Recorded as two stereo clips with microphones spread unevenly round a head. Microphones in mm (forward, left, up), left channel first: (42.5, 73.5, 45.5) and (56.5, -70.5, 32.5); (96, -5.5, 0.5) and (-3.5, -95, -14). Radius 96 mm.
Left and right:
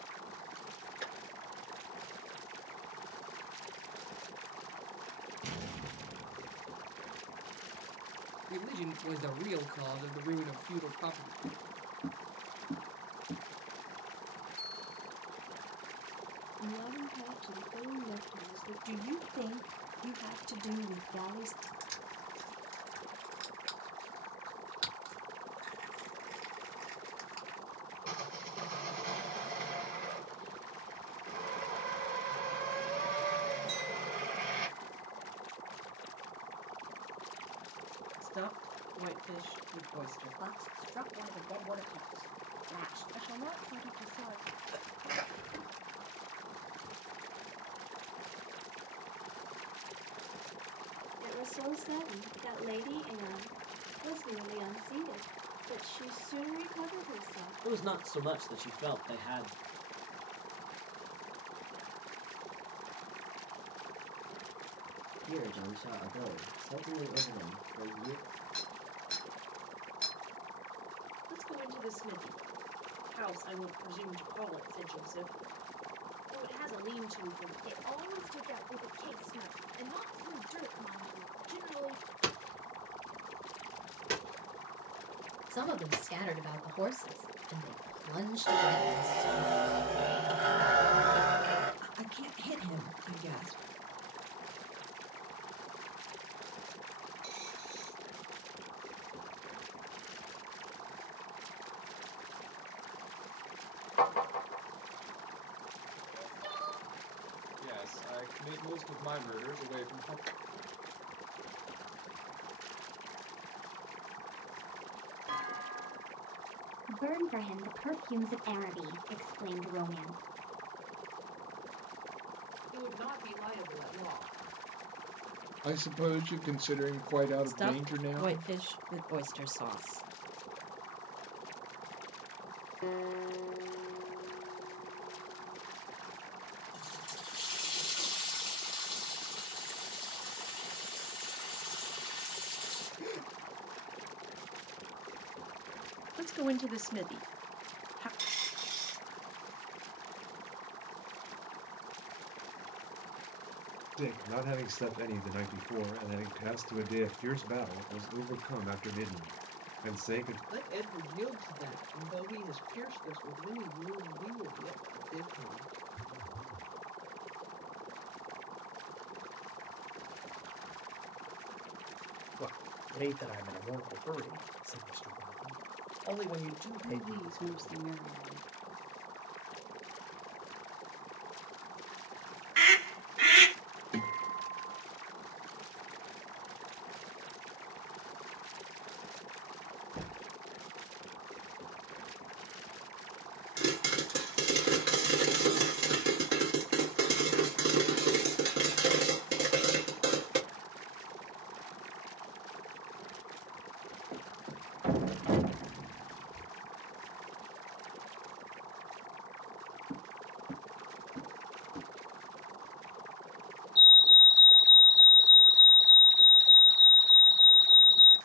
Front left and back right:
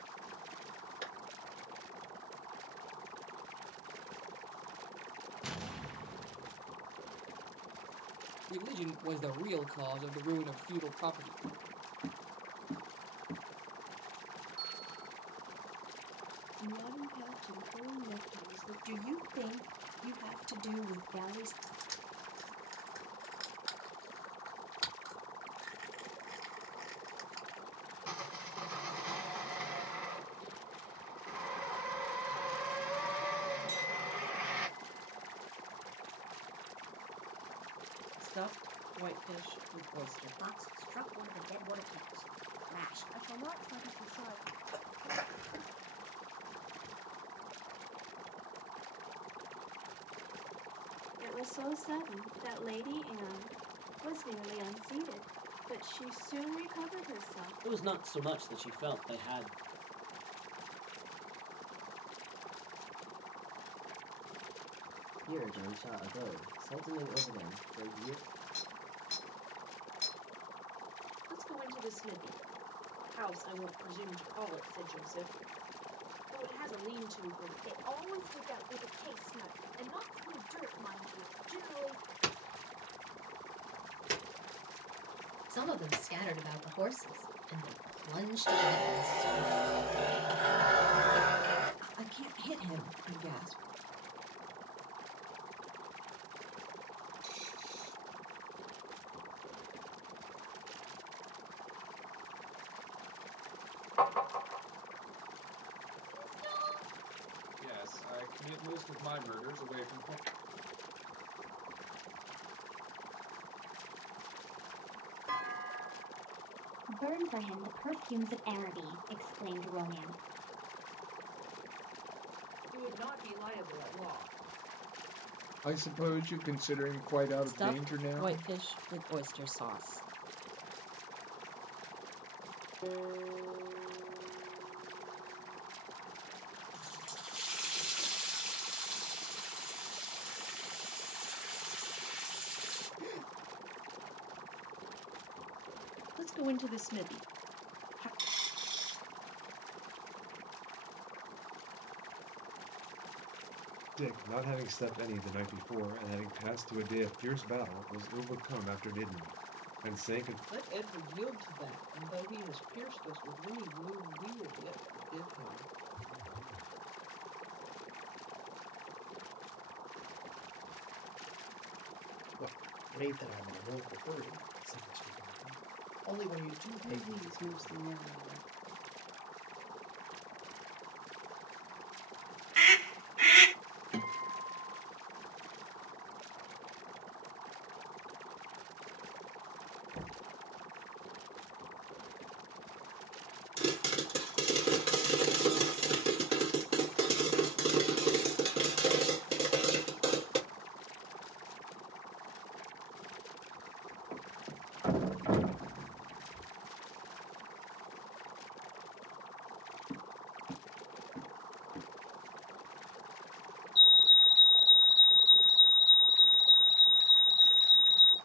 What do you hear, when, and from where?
1.0 s a clap: 120° right, 1.8 m
5.4 s an explosion: 50° right, 0.6 m
8.5 s a man speaking: 90° right, 0.6 m
11.4 s footsteps: 65° right, 1.6 m; by 13.5 s 110° right, 2 m
14.6 s a bell: 135° left, 1.0 m
16.6 s a woman speaking: 50° left, 0.6 m
18.9 s a woman speaking: 125° right, 1.1 m
21.6 s crushing: 75° right, 2 m
28.1 s sawing: 65° right, 2 m
33.7 s a clink: 105° right, 1.8 m
38.2 s a woman speaking: 130° right, 1.0 m
40.4 s a woman speaking: 160° right, 0.8 m
43.1 s a woman speaking: 30° right, 0.8 m
44.5 s a sneeze: 70° right, 1.1 m
51.2 s a woman speaking: 55° right, 1.3 m
57.6 s a man speaking: 95° right, 1.1 m
65.3 s a man speaking: 80° right, 1.0 m
67.2 s a clink: 15° left, 1.2 m
71.3 s a woman speaking: 75° right, 1.9 m
77.7 s a woman speaking: 65° right, 1.7 m
82.2 s hammering: 110° right, 1.7 m
85.5 s a woman speaking: 130° right, 1.4 m
88.5 s a zipper: 95° right, 1.8 m
91.8 s a woman speaking: 80° right, 1.8 m
97.2 s a dropped coin: 135° right, 1.7 m
104.0 s tapping: 110° left, 0.9 m
106.1 s crying: 85° right, 2 m
107.6 s a man speaking: 110° right, 1.5 m
110.3 s a clap: 95° right, 1.6 m
115.3 s a clunk: 70° right, 2 m
116.9 s a woman speaking: 95° right, 1.5 m
122.7 s a woman speaking: 105° right, 2 m
125.6 s a man speaking: 30° right, 0.7 m
127.5 s a woman speaking: 95° right, 0.5 m
132.8 s a guitar: 115° left, 0.6 m
136.7 s a running tap: 130° left, 0.6 m
143.0 s a gasp: 80° left, 0.7 m
146.2 s a woman speaking: 10° left, 0.7 m
148.2 s a dropped coin: 85° right, 1.0 m
154.0 s a man speaking: 115° right, 0.9 m
160.5 s a woman speaking: 90° right, 2 m
165.9 s a phone buzzing: 115° right, 2 m
172.4 s a man speaking: 20° left, 1.0 m
176.8 s a woman speaking: 70° right, 1.8 m
182.6 s a scream: 105° right, 2 m
183.9 s a guitar: 115° right, 2 m
189.9 s knocking: 125° right, 1.8 m
193.6 s a pop: 90° right, 1.8 m
204.1 s a thud: 80° right, 1.2 m
209.9 s footsteps: 50° right, 2 m; by 211.9 s 15° right, 1.5 m
213.8 s a fire alarm: 45° right, 1.5 m